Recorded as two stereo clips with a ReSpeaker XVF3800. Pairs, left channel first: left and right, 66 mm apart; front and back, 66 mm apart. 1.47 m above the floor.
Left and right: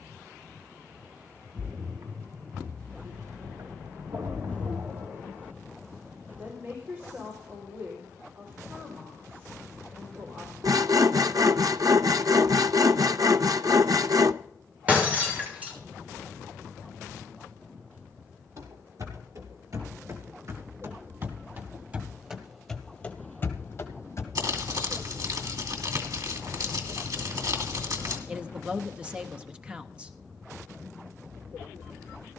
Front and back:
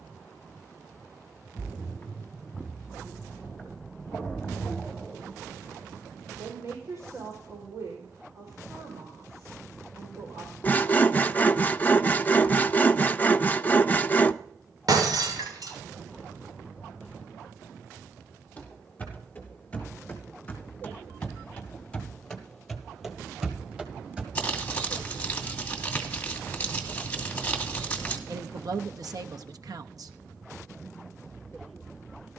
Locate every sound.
1.6 s a splash: 80° right, 4.5 m
6.4 s a woman speaking: 140° right, 4 m
10.6 s sawing: 65° right, 0.6 m
14.9 s breaking glass: 160° right, 7 m
18.6 s running footsteps: 65° right, 4.5 m; by 24.2 s 110° left, 2.5 m
24.4 s crumpling: 70° right, 2.5 m
28.3 s a woman speaking: 160° right, 0.8 m